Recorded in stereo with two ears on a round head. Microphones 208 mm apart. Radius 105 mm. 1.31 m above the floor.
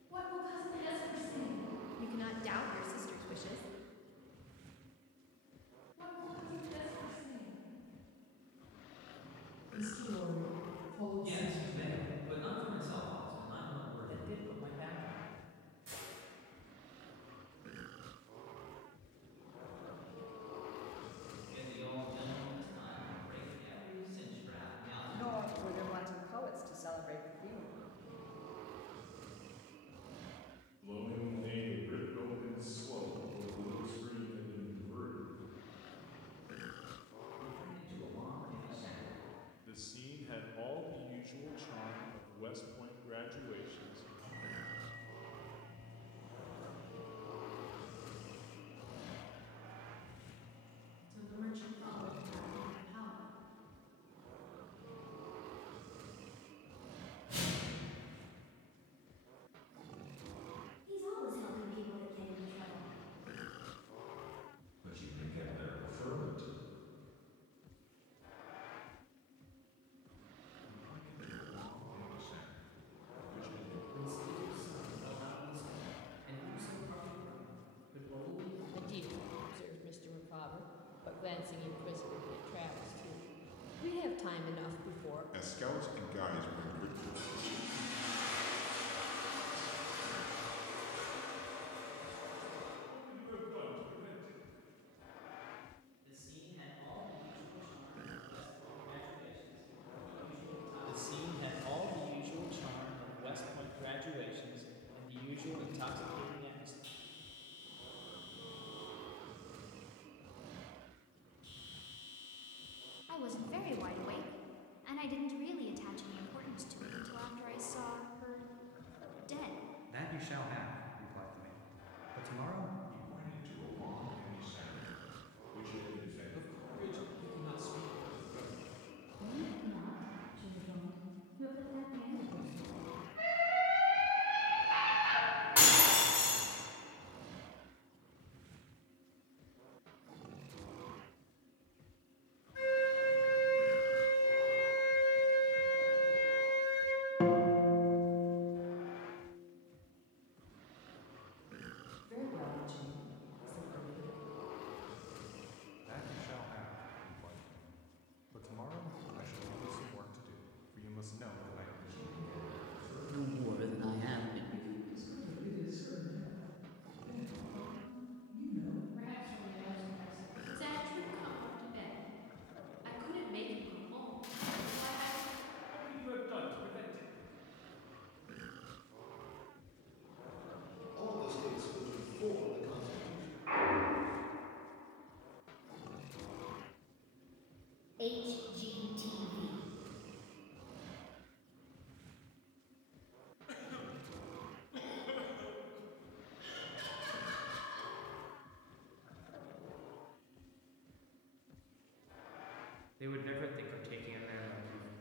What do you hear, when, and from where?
0.1 s a woman speaking: 30° right (ahead or behind), 2 m
2.0 s a woman speaking: 35° left (ahead or behind), 0.8 m
6.0 s a woman speaking: 15° left (ahead or behind), 1.7 m
9.8 s a woman speaking: 55° left (ahead or behind), 1.3 m
11.2 s a man speaking: 75° right (ahead or behind), 2 m
14.1 s a man speaking: 10° right (ahead or behind), 1.1 m
15.9 s a gunshot: 55° right (ahead or behind), 1.8 m
21.3 s a man speaking: 60° right (ahead or behind), 2 m
25.1 s a woman speaking: 15° left (ahead or behind), 0.6 m
30.8 s a man speaking: 10° right (ahead or behind), 1.8 m
37.4 s a man speaking: 5° right (ahead or behind), 1.5 m
39.7 s a man speaking: 20° left (ahead or behind), 0.6 m
44.2 s a microwave: 60° right (ahead or behind), 2.5 m
51.1 s a woman speaking: 55° right (ahead or behind), 1.9 m
57.3 s a whoosh: 55° right (ahead or behind), 2.5 m
60.9 s a woman speaking: 40° right (ahead or behind), 1.9 m
64.8 s a man speaking: 75° right (ahead or behind), 1.8 m
70.7 s a man speaking: 70° left (ahead or behind), 1.0 m
73.9 s a man speaking: 50° right (ahead or behind), 1.4 m
78.7 s a woman speaking: 25° left (ahead or behind), 0.6 m
85.3 s a man speaking: 35° left (ahead or behind), 0.8 m
87.0 s a toilet flushing: 10° right (ahead or behind), 1.0 m
92.9 s a man speaking: 80° right, 1.2 m
96.0 s a man speaking: 65° right (ahead or behind), 1.3 m
100.9 s a man speaking: 25° right (ahead or behind), 0.7 m
106.8 s a bell: 15° right (ahead or behind), 2.5 m
113.1 s a woman speaking: 55° left (ahead or behind), 0.6 m
119.9 s a man speaking: 50° right (ahead or behind), 0.7 m
122.9 s a man speaking: 5° left (ahead or behind), 2 m
126.3 s a man speaking: 70° left (ahead or behind), 0.9 m
129.2 s a woman speaking: 40° right (ahead or behind), 0.5 m
133.2 s a scream: 80° right, 1.2 m
135.6 s breaking glass: 10° right (ahead or behind), 2 m
142.6 s a flute: 60° left (ahead or behind), 1.2 m
147.2 s a guitar: 5° left (ahead or behind), 0.6 m
152.0 s a woman speaking: 10° left (ahead or behind), 1.8 m
155.8 s a man speaking: 10° left (ahead or behind), 0.5 m
161.8 s a man speaking: 65° right (ahead or behind), 2 m
163.1 s a woman speaking: 55° right (ahead or behind), 0.6 m
164.5 s a woman speaking: 75° right (ahead or behind), 1.2 m
168.9 s a woman speaking: 10° left (ahead or behind), 1.9 m
170.6 s a woman speaking: 60° right (ahead or behind), 1.1 m
174.2 s a splash: 55° left (ahead or behind), 0.6 m
175.7 s a man speaking: 10° right (ahead or behind), 1.9 m
180.9 s a man speaking: 45° left (ahead or behind), 1.4 m
183.5 s a clunk: 60° right (ahead or behind), 2 m
188.0 s a woman speaking: 10° right (ahead or behind), 1.0 m
193.5 s a cough: 55° left (ahead or behind), 0.8 m
196.4 s laughter: 50° right (ahead or behind), 1.2 m
203.0 s a man speaking: 50° right (ahead or behind), 0.6 m